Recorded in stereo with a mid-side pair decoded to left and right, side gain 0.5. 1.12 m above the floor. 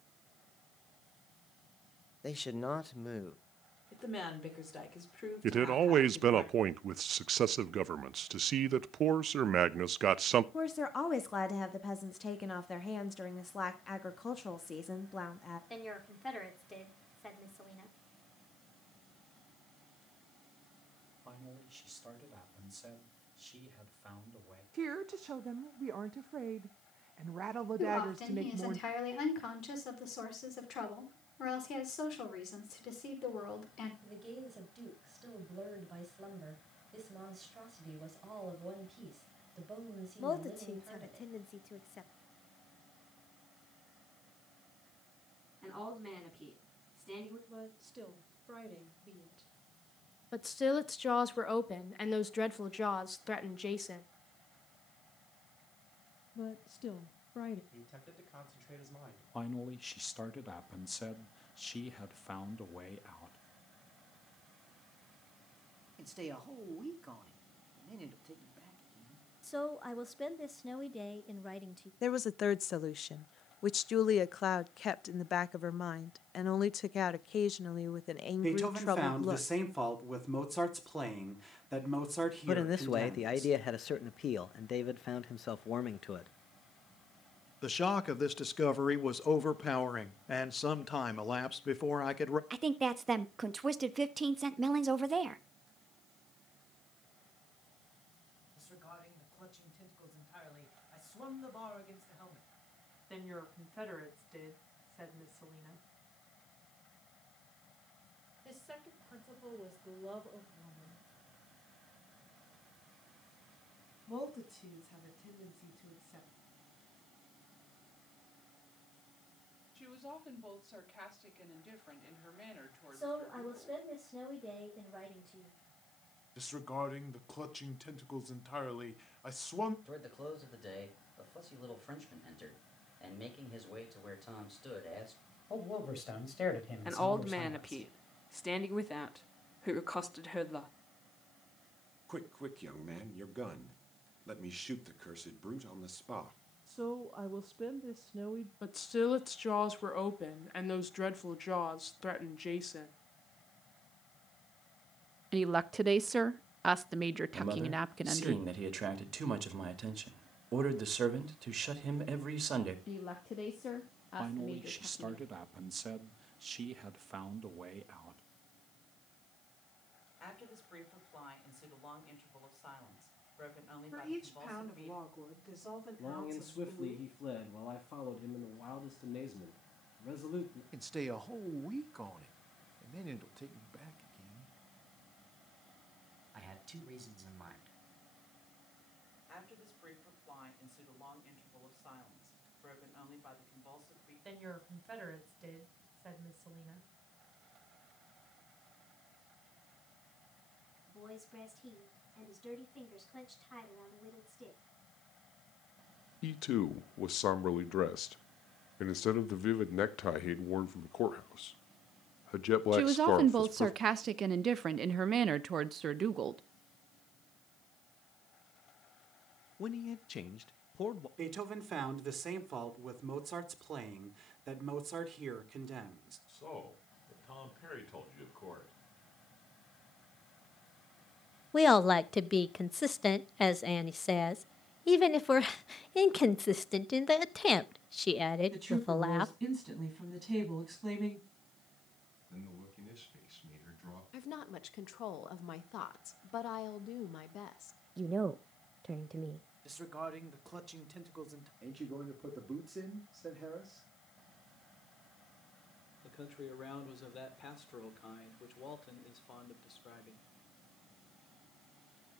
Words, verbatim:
They should not move. The man Bickersdyke has proved it had always been a point with successive governments to see that poor Sir Magnus got some. Of course, they're always glad to have the peasants taken off their hands during the slack agricultural season, Blount added. Then your Confederates did, said Miss Selina. Finally, she started up and said she had found a way. Here to show them we aren't afraid, and rattle the Too daggers often to make he is more entirely unconscious of the sources of trouble, or else he has social reasons to deceive the world and... The gaze of Duke, still blurred by slumber, this monstrosity was all of one piece. The bones seemed multitudes have a tendency to accept. An old man appeared, standing with blood, still Friday be it. But still its jaws were open, and those dreadful jaws threatened Jason. But still Friday. He attempted to concentrate his mind. Finally, she started up and said she had found a way out. I'd stay a whole week on it, and then it'll take you back again. So I will spend this snowy day in writing to you. There was a third solution, which Julia Cloud kept in the back of her mind, and only took out occasionally with an angry, Beethoven troubled found look. The same fault with Mozart's playing that Mozart here Put in this condemns. way, the idea had a certain appeal, and David found himself warming to it. The shock of this discovery was overpowering, and some time elapsed before I could... Re I think that's them contwisted fifteen-cent millings over there. Disregarding the clutching tentacles entirely, I swung the bar against the helmet. Then your Confederates did, said Miss Selina. His second principle was the love of woman. Multitudes have a tendency to accept. She was often both sarcastic and indifferent in her manner towards So I will spend this snowy day in writing to you. Disregarding the clutching tentacles entirely, I swung... Toward the close of the day, a fussy little Frenchman entered, and making his way to where Tom stood, asked... Old Wolverstone stared at him. An old man appeared, standing without, who accosted her thus. Quick, quick, young man, your gun. Let me shoot the cursed brute on the spot. So I will spend this snowy... But still its jaws were open, and those dreadful jaws threatened Jason. Any luck today, sir? Asked the major, tucking a napkin under. Seeing that he attracted too much of my attention, ordered the servant to shut him every Sunday. Any luck today, sir? Asked Finally, the major, she started up and said she had found a way out. After this brief reply ensued a long interval of silence, broken only For by each the pound of logwood, dissolve an Long ounce and swiftly he fled, while I followed him in the wildest amazement. Resolute. You can stay a whole week on it, and then it'll take you back again. I had two reasons in mind. After this brief reply ensued a long interval of silence, broken only by the convulsive beat. Then your Confederates did, said Miss Selina. The boy's breast heaved, and his dirty fingers clenched tight around the whittled stick. He, too, was somberly dressed, and instead of the vivid necktie he had worn from the courthouse, a jet black scarf. She was often both was sarcastic and indifferent in her manner towards Sir Dugald. When he had changed, poor Beethoven found the same fault with Mozart's playing that Mozart here condemns. So, what Tom Perry told you, of course. We all like to be consistent, as Annie says, even if we're inconsistent in the attempt, she added with a laugh. Rose instantly from the table, exclaiming, Then the look in his face made her drop. I've not much control of my thoughts, but I'll do my best. You know, turning to me. Disregarding the clutching tentacles and... Ain't you going to put the boots in? Said Harris. The country around was of that pastoral kind which Walton is fond of describing.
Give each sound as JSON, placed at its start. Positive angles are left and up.
{"t": 2.2, "sound": "a man speaking", "azimuth_deg": 15, "distance_m": 0.8}
{"t": 3.9, "sound": "a woman speaking", "azimuth_deg": 30, "distance_m": 4.5}
{"t": 5.4, "sound": "a man speaking", "azimuth_deg": -55, "distance_m": 0.7}
{"t": 10.5, "sound": "a woman speaking", "azimuth_deg": 30, "distance_m": 1.4}
{"t": 15.7, "sound": "a woman speaking", "azimuth_deg": 15, "distance_m": 3.5}
{"t": 21.2, "sound": "a man speaking", "azimuth_deg": -10, "distance_m": 4.5}
{"t": 24.7, "sound": "a woman speaking", "azimuth_deg": -45, "distance_m": 0.7}
{"t": 27.8, "sound": "a woman speaking", "azimuth_deg": 60, "distance_m": 4.0}
{"t": 34.0, "sound": "a woman speaking", "azimuth_deg": -30, "distance_m": 4.0}
{"t": 40.2, "sound": "a woman speaking", "azimuth_deg": 50, "distance_m": 1.3}
{"t": 45.6, "sound": "a woman speaking", "azimuth_deg": -5, "distance_m": 8.0}
{"t": 47.5, "sound": "a woman speaking", "azimuth_deg": -15, "distance_m": 4.0}
{"t": 50.3, "sound": "a woman speaking", "azimuth_deg": 30, "distance_m": 1.5}
{"t": 56.4, "sound": "a woman speaking", "azimuth_deg": 50, "distance_m": 1.0}
{"t": 57.7, "sound": "a man speaking", "azimuth_deg": 15, "distance_m": 7.5}
{"t": 59.3, "sound": "a man speaking", "azimuth_deg": 20, "distance_m": 1.6}
{"t": 66.0, "sound": "a man speaking", "azimuth_deg": -20, "distance_m": 3.0}
{"t": 69.4, "sound": "a woman speaking", "azimuth_deg": 10, "distance_m": 1.0}
{"t": 72.0, "sound": "a woman speaking", "azimuth_deg": 55, "distance_m": 0.5}
{"t": 78.4, "sound": "a man speaking", "azimuth_deg": 0, "distance_m": 3.5}
{"t": 82.5, "sound": "a man speaking", "azimuth_deg": 55, "distance_m": 0.8}
{"t": 87.6, "sound": "a man speaking", "azimuth_deg": 35, "distance_m": 1.2}
{"t": 92.5, "sound": "a woman speaking", "azimuth_deg": -30, "distance_m": 1.2}
{"t": 98.6, "sound": "a man speaking", "azimuth_deg": 15, "distance_m": 6.5}
{"t": 103.1, "sound": "a woman speaking", "azimuth_deg": 0, "distance_m": 7.0}
{"t": 108.5, "sound": "a woman speaking", "azimuth_deg": 0, "distance_m": 5.0}
{"t": 114.1, "sound": "a woman speaking", "azimuth_deg": 20, "distance_m": 7.5}
{"t": 119.8, "sound": "a woman speaking", "azimuth_deg": 20, "distance_m": 8.0}
{"t": 122.9, "sound": "a woman speaking", "azimuth_deg": 5, "distance_m": 6.0}
{"t": 126.4, "sound": "a man speaking", "azimuth_deg": 15, "distance_m": 2.0}
{"t": 129.8, "sound": "a man speaking", "azimuth_deg": 20, "distance_m": 6.0}
{"t": 135.5, "sound": "a man speaking", "azimuth_deg": 40, "distance_m": 4.5}
{"t": 136.8, "sound": "a woman speaking", "azimuth_deg": 10, "distance_m": 1.7}
{"t": 142.1, "sound": "a man speaking", "azimuth_deg": -15, "distance_m": 2.0}
{"t": 146.7, "sound": "a woman speaking", "azimuth_deg": -25, "distance_m": 1.0}
{"t": 148.6, "sound": "a woman speaking", "azimuth_deg": 35, "distance_m": 1.7}
{"t": 155.3, "sound": "a woman speaking", "azimuth_deg": -30, "distance_m": 0.8}
{"t": 157.3, "sound": "a man speaking", "azimuth_deg": -50, "distance_m": 2.0}
{"t": 162.9, "sound": "a woman speaking", "azimuth_deg": 50, "distance_m": 1.8}
{"t": 164.2, "sound": "a man speaking", "azimuth_deg": -40, "distance_m": 1.4}
{"t": 170.2, "sound": "a woman speaking", "azimuth_deg": 35, "distance_m": 6.5}
{"t": 173.9, "sound": "a woman speaking", "azimuth_deg": 15, "distance_m": 9.0}
{"t": 176.0, "sound": "a man speaking", "azimuth_deg": 50, "distance_m": 1.8}
{"t": 180.7, "sound": "a man speaking", "azimuth_deg": -15, "distance_m": 1.2}
{"t": 186.3, "sound": "a man speaking", "azimuth_deg": -30, "distance_m": 4.5}
{"t": 189.3, "sound": "a woman speaking", "azimuth_deg": 35, "distance_m": 6.5}
{"t": 194.2, "sound": "a woman speaking", "azimuth_deg": -35, "distance_m": 4.0}
{"t": 200.9, "sound": "a woman speaking", "azimuth_deg": 10, "distance_m": 8.0}
{"t": 206.2, "sound": "a man speaking", "azimuth_deg": 65, "distance_m": 1.0}
{"t": 212.7, "sound": "a woman speaking", "azimuth_deg": -50, "distance_m": 0.6}
{"t": 219.6, "sound": "a man speaking", "azimuth_deg": 50, "distance_m": 0.8}
{"t": 221.2, "sound": "a man speaking", "azimuth_deg": -50, "distance_m": 2.0}
{"t": 226.3, "sound": "a man speaking", "azimuth_deg": 35, "distance_m": 5.0}
{"t": 231.5, "sound": "a woman speaking", "azimuth_deg": 30, "distance_m": 0.8}
{"t": 238.5, "sound": "a woman speaking", "azimuth_deg": -20, "distance_m": 7.5}
{"t": 242.3, "sound": "a man speaking", "azimuth_deg": 5, "distance_m": 10.0}
{"t": 244.1, "sound": "a woman speaking", "azimuth_deg": 70, "distance_m": 1.2}
{"t": 248.0, "sound": "a woman speaking", "azimuth_deg": -35, "distance_m": 0.6}
{"t": 249.7, "sound": "a man speaking", "azimuth_deg": -25, "distance_m": 2.0}
{"t": 251.6, "sound": "a man speaking", "azimuth_deg": -25, "distance_m": 2.5}
{"t": 256.0, "sound": "a man speaking", "azimuth_deg": 45, "distance_m": 3.5}